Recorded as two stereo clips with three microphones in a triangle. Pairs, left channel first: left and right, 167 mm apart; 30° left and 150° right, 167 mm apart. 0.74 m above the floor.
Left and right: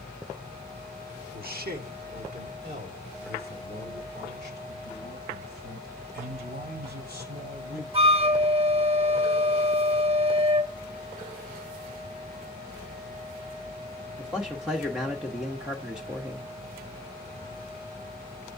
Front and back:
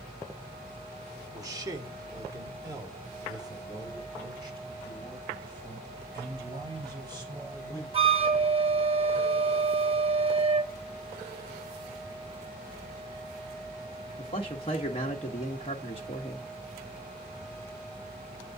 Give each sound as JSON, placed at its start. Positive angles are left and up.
{"t": 1.3, "sound": "a man speaking", "azimuth_deg": -85, "distance_m": 1.6}
{"t": 7.9, "sound": "a flute", "azimuth_deg": -120, "distance_m": 1.2}
{"t": 14.2, "sound": "a man speaking", "azimuth_deg": -5, "distance_m": 1.4}